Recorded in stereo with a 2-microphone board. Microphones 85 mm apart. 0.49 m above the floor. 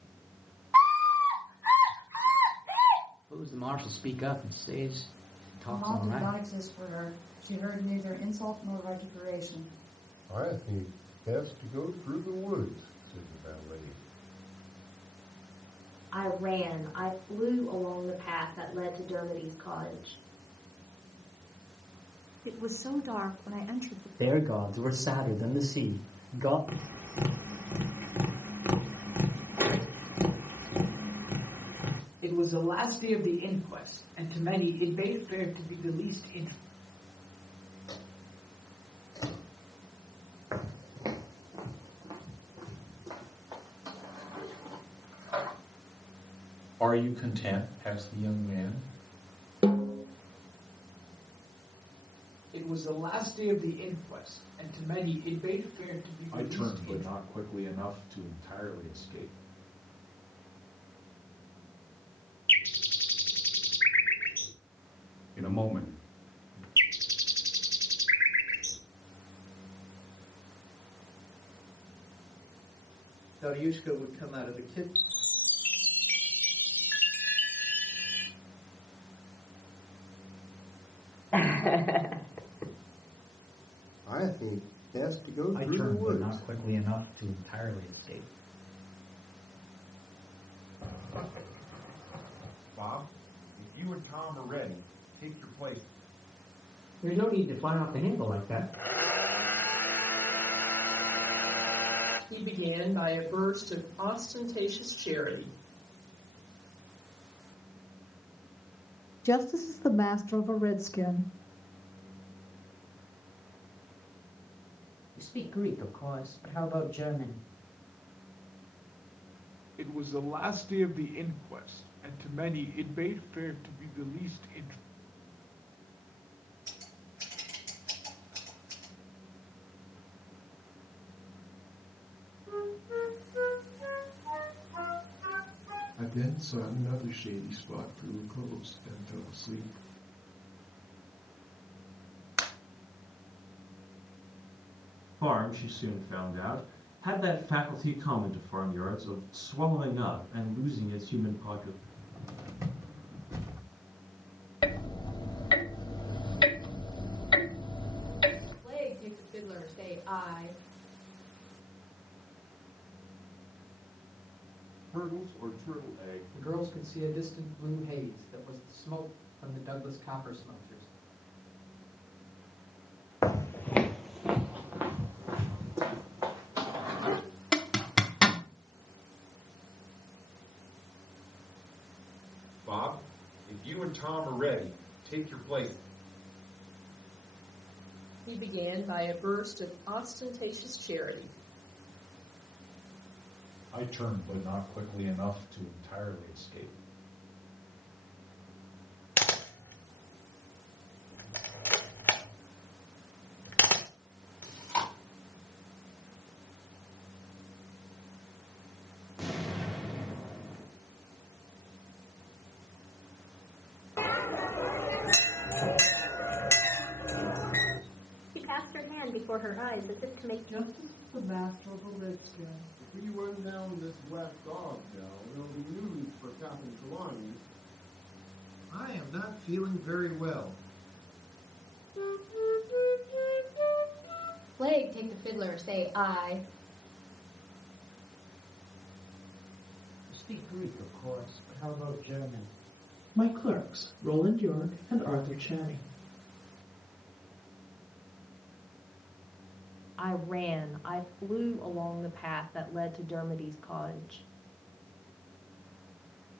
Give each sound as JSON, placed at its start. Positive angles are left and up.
{"t": 0.7, "sound": "a scream", "side_deg": -25, "distance_m": 3.5}
{"t": 3.3, "sound": "a man speaking", "side_deg": -15, "distance_m": 0.8}
{"t": 5.7, "sound": "a woman speaking", "side_deg": -40, "distance_m": 3.5}
{"t": 10.3, "sound": "a man speaking", "side_deg": -45, "distance_m": 1.7}
{"t": 16.1, "sound": "a woman speaking", "side_deg": -15, "distance_m": 4.0}
{"t": 22.4, "sound": "a woman speaking", "side_deg": -30, "distance_m": 0.9}
{"t": 24.2, "sound": "a man speaking", "side_deg": -45, "distance_m": 1.4}
{"t": 26.7, "sound": "tapping", "side_deg": -30, "distance_m": 1.0}
{"t": 32.2, "sound": "a man speaking", "side_deg": -30, "distance_m": 3.5}
{"t": 37.9, "sound": "a microwave", "side_deg": 45, "distance_m": 1.1}
{"t": 40.5, "sound": "footsteps", "side_deg": -40, "distance_m": 0.5}
{"t": 46.8, "sound": "a man speaking", "side_deg": 5, "distance_m": 2.5}
{"t": 49.6, "sound": "a snare drum", "side_deg": -75, "distance_m": 1.7}
{"t": 52.5, "sound": "a man speaking", "side_deg": -45, "distance_m": 2.0}
{"t": 56.3, "sound": "a man speaking", "side_deg": -40, "distance_m": 3.5}
{"t": 62.5, "sound": "a bird", "side_deg": 25, "distance_m": 0.8}
{"t": 65.4, "sound": "a man speaking", "side_deg": 0, "distance_m": 2.0}
{"t": 66.8, "sound": "a bird", "side_deg": -40, "distance_m": 0.8}
{"t": 73.4, "sound": "a man speaking", "side_deg": -5, "distance_m": 4.0}
{"t": 75.0, "sound": "a chime", "side_deg": 20, "distance_m": 0.6}
{"t": 81.3, "sound": "laughter", "side_deg": 15, "distance_m": 1.1}
{"t": 84.1, "sound": "a man speaking", "side_deg": 45, "distance_m": 1.1}
{"t": 85.5, "sound": "a man speaking", "side_deg": -20, "distance_m": 1.9}
{"t": 90.8, "sound": "a zipper", "side_deg": -25, "distance_m": 2.5}
{"t": 92.8, "sound": "a man speaking", "side_deg": -30, "distance_m": 2.0}
{"t": 97.0, "sound": "a man speaking", "side_deg": -25, "distance_m": 1.5}
{"t": 98.7, "sound": "a blender", "side_deg": 25, "distance_m": 0.5}
{"t": 102.3, "sound": "a woman speaking", "side_deg": -45, "distance_m": 2.0}
{"t": 109.2, "sound": "a woman speaking", "side_deg": 30, "distance_m": 0.7}
{"t": 115.2, "sound": "a woman speaking", "side_deg": 20, "distance_m": 2.5}
{"t": 119.8, "sound": "a man speaking", "side_deg": -25, "distance_m": 0.7}
{"t": 126.7, "sound": "scissors", "side_deg": -35, "distance_m": 3.5}
{"t": 132.5, "sound": "a flute", "side_deg": -35, "distance_m": 3.0}
{"t": 136.0, "sound": "a man speaking", "side_deg": -10, "distance_m": 4.5}
{"t": 142.4, "sound": "a pop", "side_deg": -35, "distance_m": 1.2}
{"t": 145.2, "sound": "a man speaking", "side_deg": -45, "distance_m": 3.5}
{"t": 151.8, "sound": "a cupboard door", "side_deg": -35, "distance_m": 1.1}
{"t": 154.6, "sound": "ticking", "side_deg": 60, "distance_m": 0.7}
{"t": 158.6, "sound": "a woman speaking", "side_deg": 0, "distance_m": 1.8}
{"t": 164.9, "sound": "a man speaking", "side_deg": -40, "distance_m": 3.5}
{"t": 166.3, "sound": "a man speaking", "side_deg": -30, "distance_m": 3.5}
{"t": 173.2, "sound": "footsteps", "side_deg": 40, "distance_m": 0.6}
{"t": 177.5, "sound": "a zipper", "side_deg": 10, "distance_m": 0.7}
{"t": 182.7, "sound": "a man speaking", "side_deg": -15, "distance_m": 5.5}
{"t": 188.3, "sound": "a woman speaking", "side_deg": -40, "distance_m": 1.4}
{"t": 193.7, "sound": "a man speaking", "side_deg": -40, "distance_m": 2.0}
{"t": 199.2, "sound": "a camera shutter", "side_deg": 25, "distance_m": 0.8}
{"t": 204.4, "sound": "chewing", "side_deg": 15, "distance_m": 2.5}
{"t": 209.2, "sound": "an explosion", "side_deg": 0, "distance_m": 1.1}
{"t": 214.0, "sound": "a bell", "side_deg": 30, "distance_m": 0.6}
{"t": 218.3, "sound": "a woman speaking", "side_deg": 25, "distance_m": 1.4}
{"t": 220.5, "sound": "a woman speaking", "side_deg": -15, "distance_m": 4.0}
{"t": 222.8, "sound": "a man speaking", "side_deg": -20, "distance_m": 4.5}
{"t": 228.7, "sound": "a man speaking", "side_deg": 5, "distance_m": 3.5}
{"t": 232.0, "sound": "a flute", "side_deg": 75, "distance_m": 0.5}
{"t": 234.6, "sound": "a woman speaking", "side_deg": -50, "distance_m": 1.4}
{"t": 240.1, "sound": "a woman speaking", "side_deg": -10, "distance_m": 3.0}
{"t": 243.2, "sound": "a woman speaking", "side_deg": -5, "distance_m": 4.0}
{"t": 250.0, "sound": "a woman speaking", "side_deg": 5, "distance_m": 0.8}